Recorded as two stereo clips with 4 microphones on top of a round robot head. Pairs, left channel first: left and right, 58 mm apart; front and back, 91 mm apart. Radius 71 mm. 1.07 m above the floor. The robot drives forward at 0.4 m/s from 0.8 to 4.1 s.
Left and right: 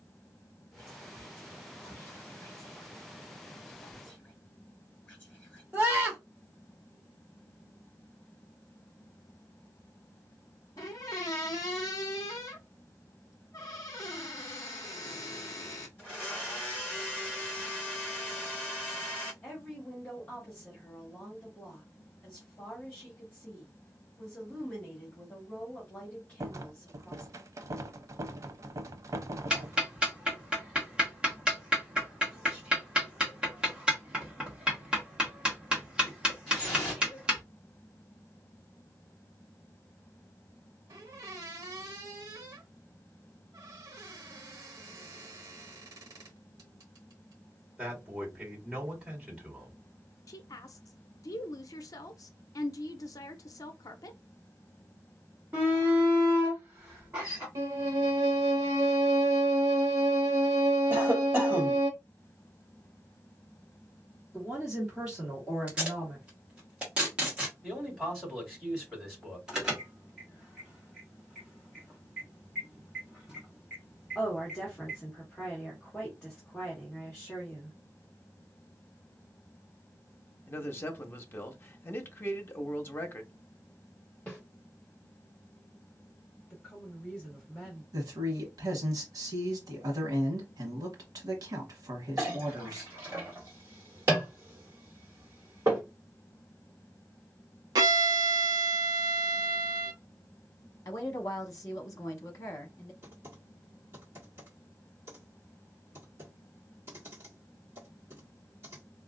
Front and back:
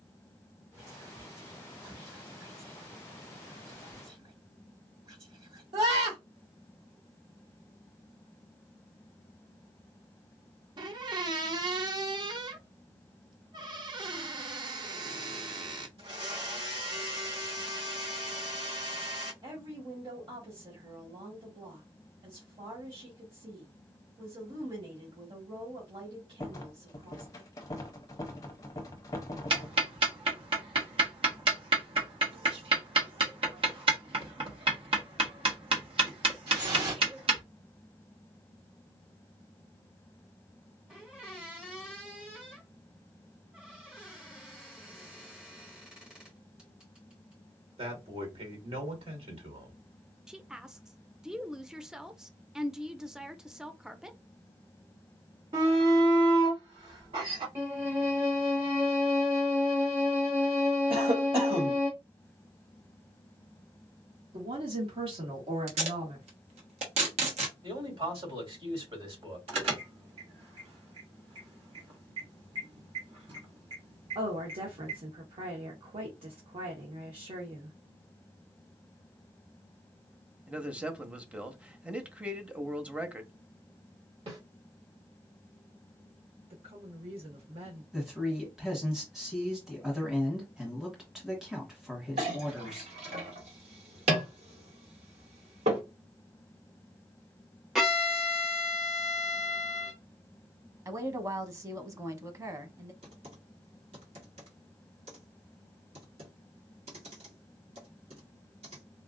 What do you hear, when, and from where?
0.8 s whispering: 125° left, 1.2 m; by 5.6 s 155° left, 2 m
5.7 s a scream: 160° right, 1.8 m
10.8 s a squeak: 135° left, 0.6 m
16.0 s a blender: 160° left, 3 m
19.4 s a woman speaking: 155° left, 1.8 m
26.4 s a rattle: 60° right, 0.5 m
29.5 s ticking: 165° right, 1.2 m
36.5 s dripping: 165° left, 2.5 m
40.9 s a squeak: 95° right, 0.7 m
47.8 s a man speaking: straight behind, 2.5 m
50.3 s a woman speaking: 95° left, 0.5 m
55.5 s a shout: 160° right, 1.8 m
57.5 s a violin: 110° right, 0.9 m
60.9 s a cough: 150° right, 1.4 m
64.3 s a woman speaking: 175° right, 1.7 m
65.7 s tape being pulled: 170° right, 1.1 m
67.6 s a man speaking: 170° left, 3 m
69.5 s an alarm: 170° right, 1.4 m
74.2 s a woman speaking: 165° left, 1.2 m
80.5 s a man speaking: 110° left, 0.9 m
84.3 s a snare drum: 165° left, 2.5 m
86.5 s a woman speaking: 165° left, 1.6 m
87.9 s a man speaking: 95° right, 1.0 m
92.2 s a clink: 155° right, 1.6 m
97.8 s a violin: 95° right, 0.6 m
100.8 s a woman speaking: 125° left, 1.0 m
103.0 s typing on a keyboard: 155° right, 1.4 m